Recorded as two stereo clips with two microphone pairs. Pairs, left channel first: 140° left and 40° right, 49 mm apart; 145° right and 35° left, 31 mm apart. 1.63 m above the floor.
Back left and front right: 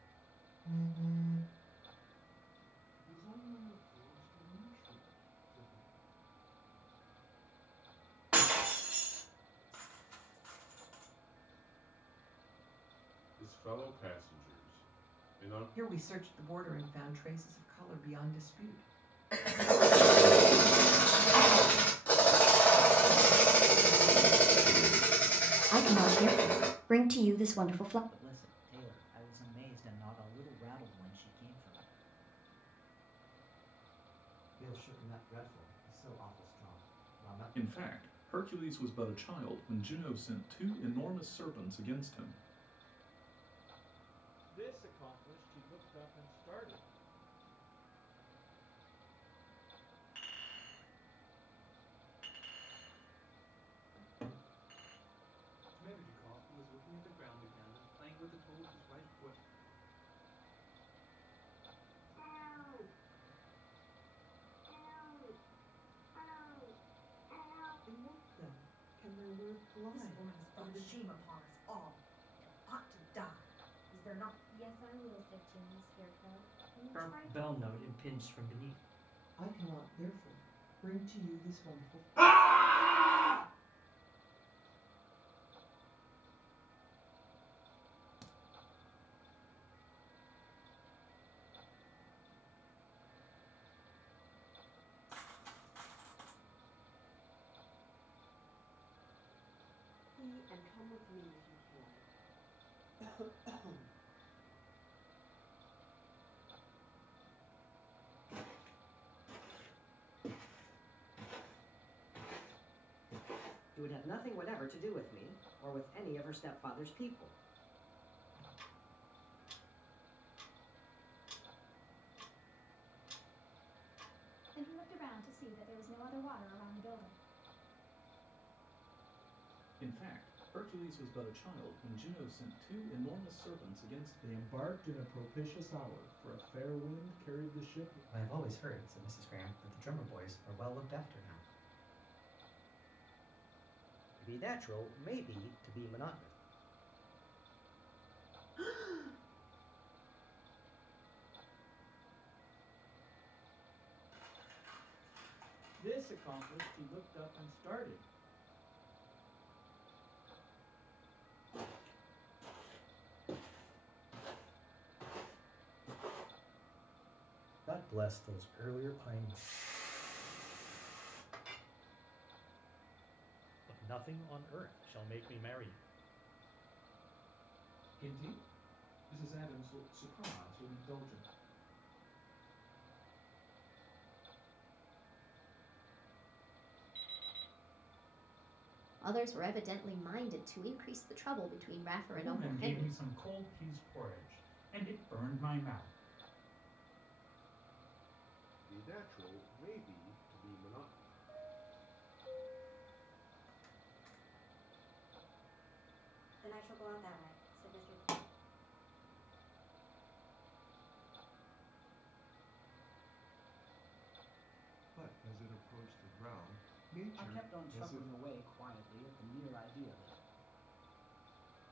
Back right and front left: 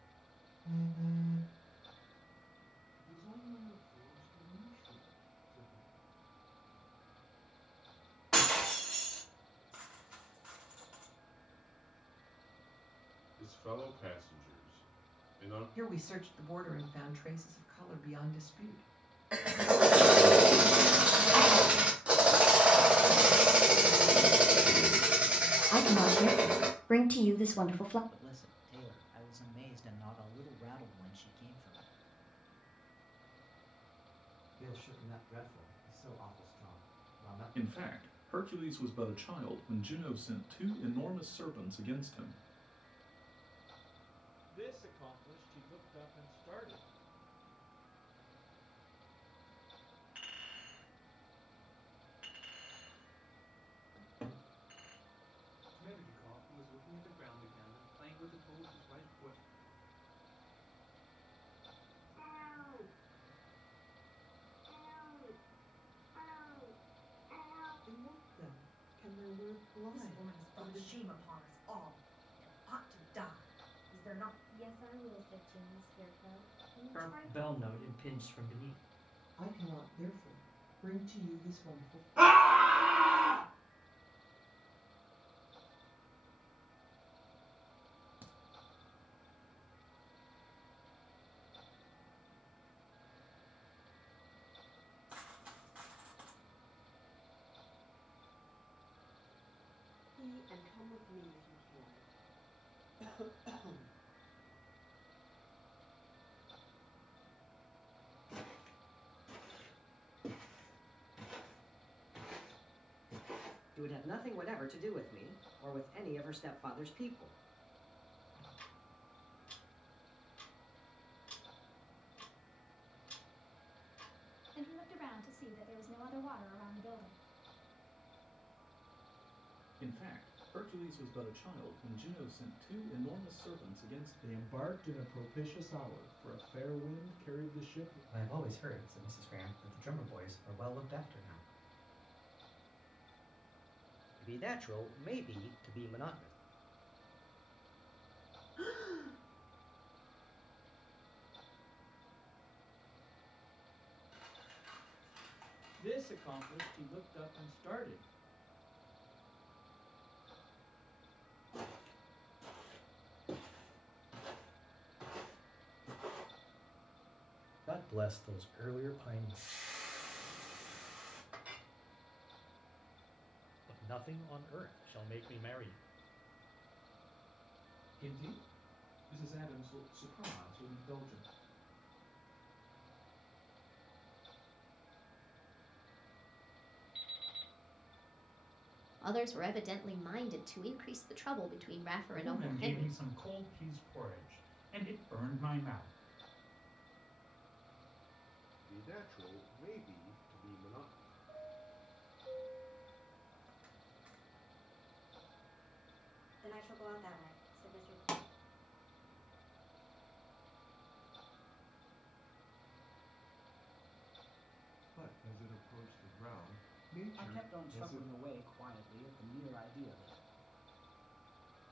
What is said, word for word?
His fellow passengers, and on Here we searched the border and found traces of color beyond dispute. I cannot here bring to you this wonderful flower. But listen, Taylor, I was amazed and not a little rattled when she came for me. Bill shouldn't that dreadful. He's so awful strong. Well, not In fact, Hercules was but a child when Juno sent two enormous serpents against him. This accomplished, he looked up and started. Smerdyakov, who was looking at the ground again and playing with the toe of his right foot. Ow! Ow! Ow! Ow! And what then? Can their word fly? This woman has brought shame upon us all, and ought to die. Is there not? Yes, I will, said Jimmy Scarecrow. Sharp bell note impinged from beneath. I cannot, therefore, bring to you this wonderful... Ah! And come with me if you can. It would have nothing whatever to do with me, or with any of her stepfather's people. Then he looked around to see that there was no other water around the building. In fact, Hercules was but a child when Juno sent two enormous serpents against him. They embarked in a propitious hour, for a fair wind carried the ship. I have always heard, said Missus Graham, that the drummer boys are well looked after now. To be natural may be to be monotonous. This accomplished, he looked up and started. God bless those earlier pine woods. But nothing on earth shall make me marry you. Indeed? Missus Adams looked surprised and indulgent. Others were evidently minded to increase the trouble between Raffer and Uncle Henry. Gave me some cold peas porridge, and it burned my mouth. To be natural may be to be monotonous. Then I shall go out that way, said Mister But as it approached the ground, nature... I kept on chuckling away quietly at the mere idea of it.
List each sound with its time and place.
0.7 s a phone buzzing: 120° left, 0.9 m
3.0 s a man speaking: 105° left, 2.5 m
8.3 s breaking glass: 80° right, 1.0 m
9.7 s a dropped coin: 75° left, 1.8 m
13.4 s a man speaking: 100° left, 1.8 m
15.8 s a woman speaking: 65° right, 1.2 m
19.3 s a drill: 85° left, 0.8 m
25.7 s a woman speaking: 110° right, 0.7 m
28.1 s a man speaking: 55° right, 0.6 m
34.6 s a man speaking: 110° left, 1.8 m
37.5 s a man speaking: 80° left, 1.0 m
44.5 s a man speaking: 115° left, 1.5 m
50.1 s a clink: 75° left, 1.9 m
54.0 s a cupboard door: 50° left, 0.9 m
55.8 s a man speaking: 85° left, 3 m
62.0 s a cat meowing: 110° left, 2.5 m
67.9 s a woman speaking: 20° right, 0.8 m
69.9 s a woman speaking: 95° left, 2 m
74.5 s a woman speaking: 75° left, 2.5 m
76.9 s a man speaking: 100° right, 0.8 m
79.4 s a woman speaking: 105° left, 2 m
82.2 s a scream: 90° left, 2.5 m
88.2 s a crack: 50° left, 0.6 m
95.1 s a dropped coin: 85° left, 2 m
100.2 s a woman speaking: 105° left, 2.5 m
103.0 s a cough: 25° right, 0.8 m
108.3 s footsteps: 60° right, 1.8 m; by 113.6 s 110° left, 2.5 m
113.8 s a man speaking: 100° left, 1.1 m
118.3 s ticking: 105° right, 1.1 m
124.5 s a woman speaking: 125° left, 1.2 m
129.8 s a man speaking: 60° left, 1.1 m
134.2 s a man speaking: 55° right, 1.2 m
138.1 s a man speaking: 70° left, 1.7 m
144.2 s a man speaking: 145° left, 0.6 m
148.6 s breathing: 160° right, 0.8 m
154.1 s scissors: 30° right, 1.3 m
155.8 s a man speaking: 70° right, 0.9 m
161.5 s footsteps: 55° right, 1.7 m; by 166.3 s 100° left, 3.5 m
167.7 s a man speaking: 25° right, 0.7 m
169.3 s frying: 90° left, 2 m
171.3 s a clink: 30° left, 0.9 m
173.7 s a man speaking: 170° right, 0.5 m
178.0 s a woman speaking: 75° left, 1.3 m
180.2 s cutlery clinking: 65° left, 1.6 m
186.9 s an alarm clock: 95° left, 1.9 m
189.0 s a woman speaking: 45° right, 0.6 m
192.1 s a man speaking: 100° left, 1.6 m
198.6 s a man speaking: 160° left, 0.6 m
201.3 s a chime: 75° left, 0.5 m
206.4 s a woman speaking: 105° left, 1.6 m
208.1 s a pop: 145° left, 0.9 m
215.0 s a man speaking: 120° right, 1.1 m
217.2 s a man speaking: 80° left, 0.9 m